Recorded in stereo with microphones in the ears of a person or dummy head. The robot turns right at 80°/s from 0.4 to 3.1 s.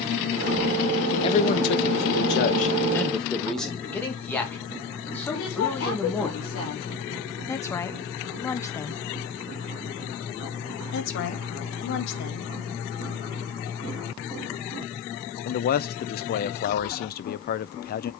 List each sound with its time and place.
1.2 s a man speaking: 30° left, 1.4 m; by 3.9 s straight behind, 1.4 m
3.8 s a man speaking: 10° left (ahead or behind), 2.5 m
5.3 s a woman speaking: 85° left, 3.5 m
7.5 s a woman speaking: 20° left (ahead or behind), 0.7 m
10.9 s a woman speaking: 65° left (ahead or behind), 1.7 m
15.4 s a man speaking: 50° left (ahead or behind), 0.5 m